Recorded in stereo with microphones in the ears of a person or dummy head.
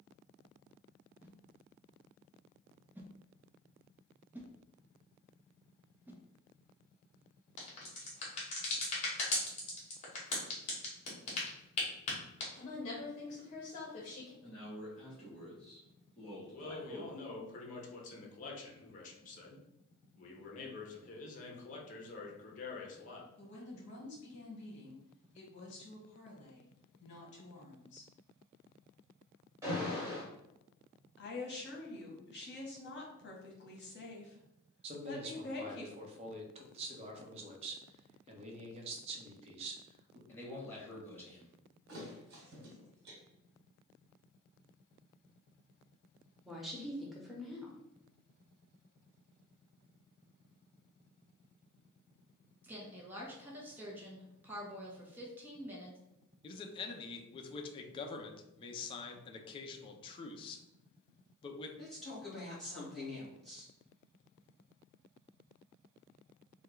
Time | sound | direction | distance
1.2 | a whoosh | 10° right (ahead or behind) | 0.6 m
7.6 | a crack | 35° left (ahead or behind) | 1.3 m
12.6 | a woman speaking | 45° left (ahead or behind) | 1.0 m
14.4 | a man speaking | 5° left (ahead or behind) | 1.1 m
16.5 | a man speaking | 40° left (ahead or behind) | 0.8 m
23.4 | a woman speaking | 40° left (ahead or behind) | 1.5 m
29.6 | an alarm | 10° right (ahead or behind) | 1.0 m
31.2 | a woman speaking | 50° left (ahead or behind) | 0.8 m
34.8 | a man speaking | 35° right (ahead or behind) | 0.9 m
40.3 | a man speaking | 10° left (ahead or behind) | 1.4 m
41.9 | a thud | 65° right (ahead or behind) | 1.3 m
46.5 | a woman speaking | centre (ahead or behind) | 0.7 m
52.6 | a woman speaking | 5° right (ahead or behind) | 0.8 m
56.4 | a man speaking | 30° left (ahead or behind) | 0.5 m
61.8 | a man speaking | centre (ahead or behind) | 1.8 m